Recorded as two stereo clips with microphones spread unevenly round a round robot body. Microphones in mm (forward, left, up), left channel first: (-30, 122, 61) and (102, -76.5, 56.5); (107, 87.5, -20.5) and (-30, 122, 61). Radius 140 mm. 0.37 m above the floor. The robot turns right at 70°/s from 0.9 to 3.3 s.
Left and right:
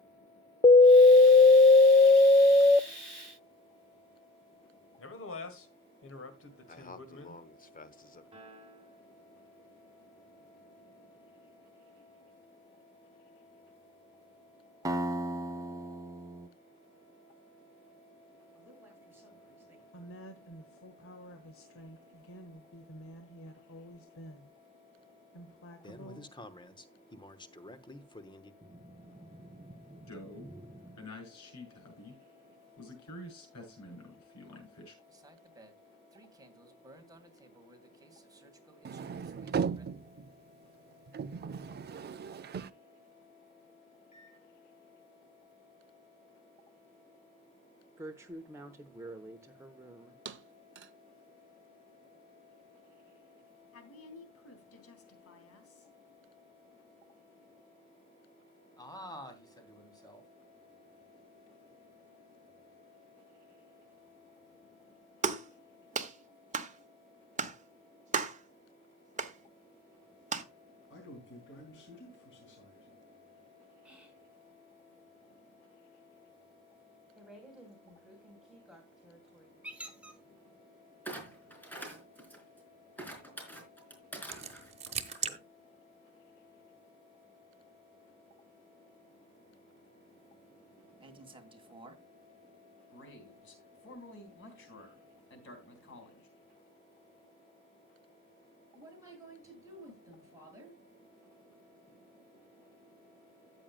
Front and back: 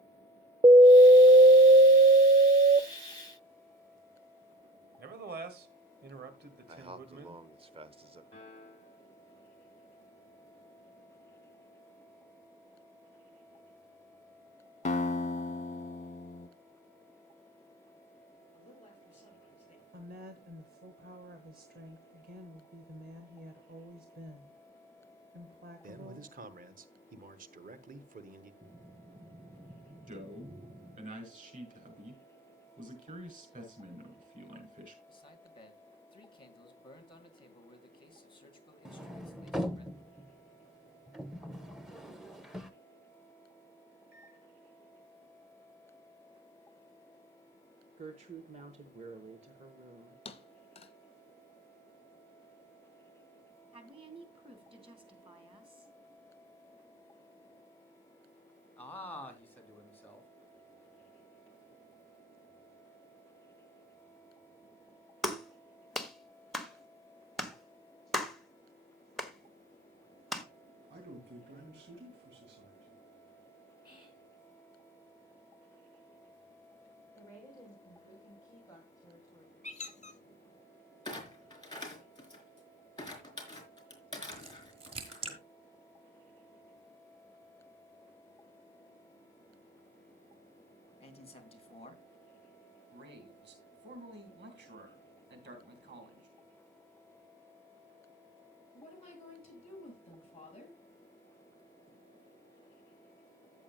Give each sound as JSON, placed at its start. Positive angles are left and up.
{"t": 0.6, "sound": "an alarm", "azimuth_deg": 85, "distance_m": 0.6}
{"t": 5.0, "sound": "a man speaking", "azimuth_deg": 145, "distance_m": 1.9}
{"t": 6.7, "sound": "a man speaking", "azimuth_deg": 90, "distance_m": 1.0}
{"t": 8.3, "sound": "a piano", "azimuth_deg": 5, "distance_m": 3.5}
{"t": 14.8, "sound": "a guitar", "azimuth_deg": 20, "distance_m": 1.0}
{"t": 18.5, "sound": "a man speaking", "azimuth_deg": 25, "distance_m": 9.0}
{"t": 19.9, "sound": "a woman speaking", "azimuth_deg": 135, "distance_m": 1.4}
{"t": 25.8, "sound": "a man speaking", "azimuth_deg": 165, "distance_m": 1.0}
{"t": 28.6, "sound": "breathing", "azimuth_deg": -135, "distance_m": 1.8}
{"t": 30.1, "sound": "a man speaking", "azimuth_deg": 130, "distance_m": 6.5}
{"t": 35.1, "sound": "a man speaking", "azimuth_deg": 15, "distance_m": 2.5}
{"t": 38.9, "sound": "a sliding door", "azimuth_deg": -65, "distance_m": 0.5}
{"t": 44.1, "sound": "a microwave", "azimuth_deg": -170, "distance_m": 2.5}
{"t": 48.0, "sound": "a woman speaking", "azimuth_deg": -125, "distance_m": 0.9}
{"t": 50.2, "sound": "a thud", "azimuth_deg": -25, "distance_m": 0.9}
{"t": 53.7, "sound": "a woman speaking", "azimuth_deg": 105, "distance_m": 3.0}
{"t": 58.8, "sound": "a man speaking", "azimuth_deg": 50, "distance_m": 3.0}
{"t": 65.2, "sound": "a clap", "azimuth_deg": -35, "distance_m": 1.3}
{"t": 70.9, "sound": "a man speaking", "azimuth_deg": 165, "distance_m": 4.0}
{"t": 73.8, "sound": "whispering", "azimuth_deg": 30, "distance_m": 4.5}
{"t": 77.2, "sound": "a woman speaking", "azimuth_deg": 30, "distance_m": 3.0}
{"t": 79.6, "sound": "a squeak", "azimuth_deg": 30, "distance_m": 1.9}
{"t": 81.0, "sound": "a clunk", "azimuth_deg": 40, "distance_m": 4.0}
{"t": 84.3, "sound": "a crack", "azimuth_deg": -115, "distance_m": 1.1}
{"t": 91.0, "sound": "a man speaking", "azimuth_deg": 10, "distance_m": 2.5}
{"t": 92.9, "sound": "a man speaking", "azimuth_deg": 165, "distance_m": 4.0}
{"t": 98.7, "sound": "a woman speaking", "azimuth_deg": 20, "distance_m": 9.0}